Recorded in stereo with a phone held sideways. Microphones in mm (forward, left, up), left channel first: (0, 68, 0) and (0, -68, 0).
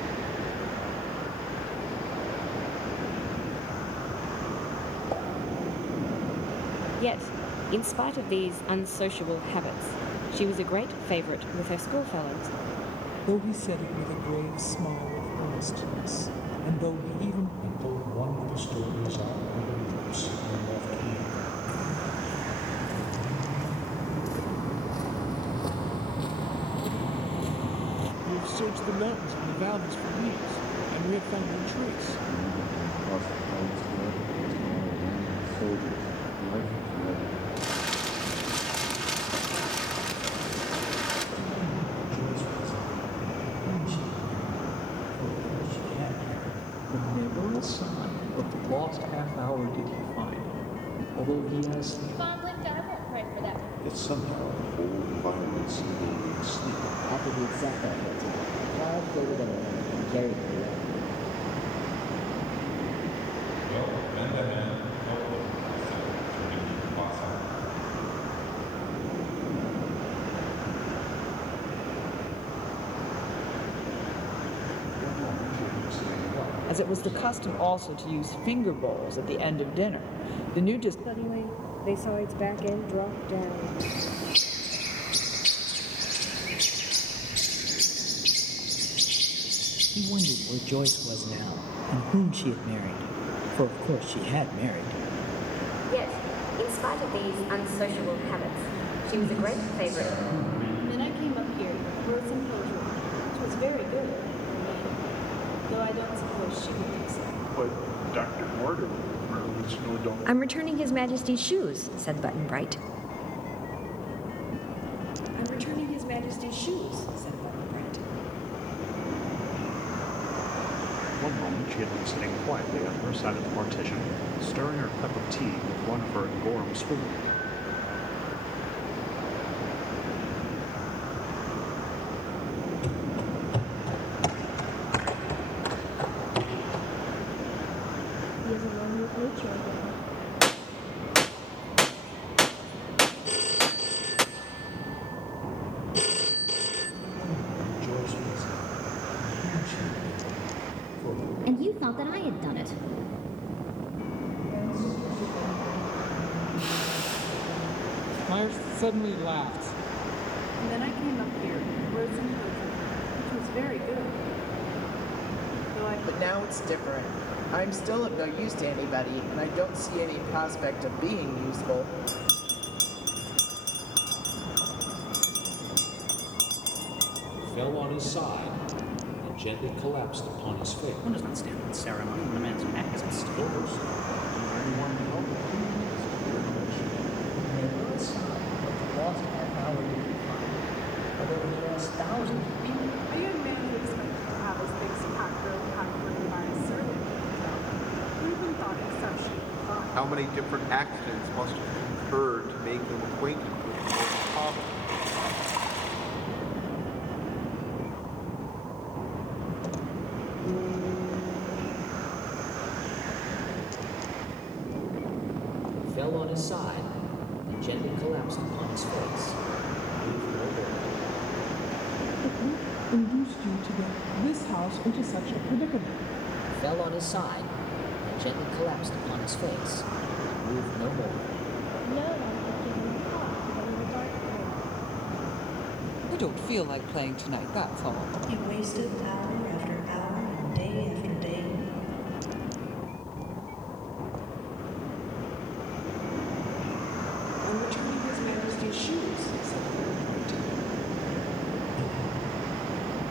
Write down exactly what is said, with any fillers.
Yet, in spite of these unsociable habits, she was a great favourite with her schoolfellows. Though he said it with a grave smile of earnestness, and though he even told wonderful stories out of the lips when left here. We have searched the mountains and the valleys for weeks, and we have found no trace. No sign of the lost half hour did he find, although he asked me. Mom, lift, I won't pray for that. That somehow the whole environment seemed to be asleep. After he had sat there for a time, the cloud floated over him and carried him away. Well, hand to hand, help them, I said, turning to the boss out. As it was the custom also to use finger bowls at the end of dinner, the nudist... Suddenly, they saw its back end drop down. He wondered where Joyce was now, and whom she had married. For of course she had married. Yet, in spite of these unsociable habits, she was a great favourite. Then I came up here, wrote some poetry. It was very good. Though I don't suppose she would think so. But Doctor Mortimer was no doubt. I'm returning His Majesty's shoes, said Button-Bright. I'm returning His Majesty's shoes, said Button-Bright. One moment she had been sitting quietly on her side of the partition, stirring her cup of tea with one of her Gorham spoons. And you thought that I had done it. Myers suddenly laughed. And then I came up here, words and poetry, which was very good. Though I... But now it's different. I'm still of no use to anybody, and I don't see any prospect of being useful. He fell on his side and gently collapsed upon his face. One does not stand on ceremony when a man's neck is exposed. Anyone know the other side of the lost half hour did he find? Although he lost thousands of people. A young man who expected to have his big spot grilled cockroach by a servant. How many different accidents must have occurred to make them acquainted with the most common? He fell on his side and gently collapsed upon his face. What induced you to get this house into such a predicament? He fell on his side gently collapsed upon his face, and moved no more. No one could give him a thought in the dark room. I don't feel like playing tonight, that's all. He wasted hour after hour and day after day. I'm returning His Majesty's shoes, said the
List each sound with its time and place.
5.1 s a pop: 35° left (ahead or behind), 2.5 m
7.0 s a woman speaking: 55° left (ahead or behind), 0.5 m
13.3 s a woman speaking: 60° left (ahead or behind), 0.8 m
17.6 s a man speaking: 60° left (ahead or behind), 4.5 m
21.7 s footsteps: 15° left (ahead or behind), 4.5 m; by 28.1 s 50° left (ahead or behind), 1.9 m
28.2 s a man speaking: 50° right (ahead or behind), 1.0 m
32.3 s a man speaking: 25° left (ahead or behind), 1.9 m
37.6 s crumpling: 5° left (ahead or behind), 1.6 m
41.4 s a man speaking: 75° left (ahead or behind), 6.5 m
46.9 s a man speaking: 30° left (ahead or behind), 1.9 m
52.1 s a woman speaking: 45° right (ahead or behind), 2.5 m
53.8 s a man speaking: 65° left (ahead or behind), 2.5 m
57.1 s a man speaking: 40° left (ahead or behind), 1.6 m
63.7 s a man speaking: 65° left (ahead or behind), 7 m
75.0 s a man speaking: 55° left (ahead or behind), 4 m
76.7 s a woman speaking: 45° left (ahead or behind), 0.7 m
81.0 s a woman speaking: 60° left (ahead or behind), 0.9 m
83.8 s a bird: 80° left, 3 m
90.0 s a man speaking: 60° right (ahead or behind), 0.8 m
95.9 s a woman speaking: 15° left (ahead or behind), 4 m
99.1 s a man speaking: 20° left (ahead or behind), 7 m
100.8 s a woman speaking: 55° left (ahead or behind), 3 m
107.6 s a man speaking: 5° left (ahead or behind), 3 m
110.3 s a woman speaking: 10° right (ahead or behind), 0.7 m
115.3 s a woman speaking: 75° left (ahead or behind), 2.5 m
121.2 s a man speaking: 5° left (ahead or behind), 1.6 m
127.2 s a piano: 55° left (ahead or behind), 8.5 m
132.8 s running footsteps: 45° left (ahead or behind), 1.7 m; by 136.9 s 5° left (ahead or behind), 3.5 m
138.4 s a woman speaking: 50° left (ahead or behind), 1.2 m
140.4 s a gunshot: 5° left (ahead or behind), 0.6 m
143.2 s a phone ringing: 60° left (ahead or behind), 0.5 m
147.0 s a man speaking: 75° left (ahead or behind), 4 m
151.5 s a woman speaking: 80° right, 0.7 m
154.5 s a woman speaking: 80° left, 5.5 m
156.6 s a whoosh: 5° left (ahead or behind), 7.5 m
158.3 s a man speaking: 45° right (ahead or behind), 1.2 m
160.6 s a woman speaking: 15° left (ahead or behind), 2.5 m
166.1 s a woman speaking: 25° left (ahead or behind), 1.5 m
172.1 s a bell: 25° left (ahead or behind), 0.8 m
177.3 s a man speaking: 55° left (ahead or behind), 3 m
181.0 s a man speaking: centre (ahead or behind), 1.8 m
183.3 s a man speaking: 40° left (ahead or behind), 4 m
187.3 s a man speaking: 15° left (ahead or behind), 4.5 m
193.1 s a woman speaking: 20° left (ahead or behind), 3 m
199.9 s a man speaking: 15° right (ahead or behind), 1.5 m
203.5 s a splash: 15° right (ahead or behind), 4.5 m
210.4 s a guitar: 35° left (ahead or behind), 2.5 m
215.8 s a man speaking: 25° right (ahead or behind), 3.5 m
222.2 s a woman speaking: 50° left (ahead or behind), 1.0 m
226.4 s a man speaking: 35° left (ahead or behind), 1.5 m
231.8 s a woman speaking: 50° left (ahead or behind), 1.4 m
236.1 s a woman speaking: 45° left (ahead or behind), 0.6 m
238.3 s a woman speaking: 75° left (ahead or behind), 4 m
240.5 s an explosion: 60° left (ahead or behind), 4 m
247.4 s a woman speaking: 50° left (ahead or behind), 3.5 m
251.8 s a cupboard door: 60° left (ahead or behind), 8 m